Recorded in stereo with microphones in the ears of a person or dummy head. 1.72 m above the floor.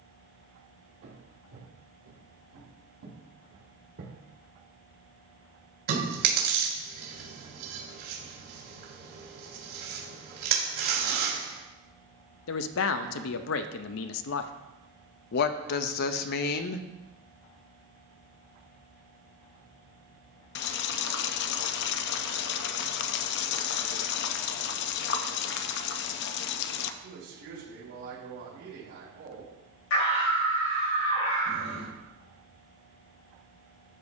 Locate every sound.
1.0 s footsteps: 60° right (ahead or behind), 3.5 m; by 4.1 s 70° right (ahead or behind), 5 m
5.9 s chewing: 60° right (ahead or behind), 3 m
12.5 s a man speaking: 75° left (ahead or behind), 0.5 m
15.3 s a woman speaking: 55° left (ahead or behind), 0.5 m
20.6 s boiling: 65° left (ahead or behind), 0.5 m
27.0 s a man speaking: 85° right, 3.5 m
29.9 s a scream: 65° left (ahead or behind), 3.5 m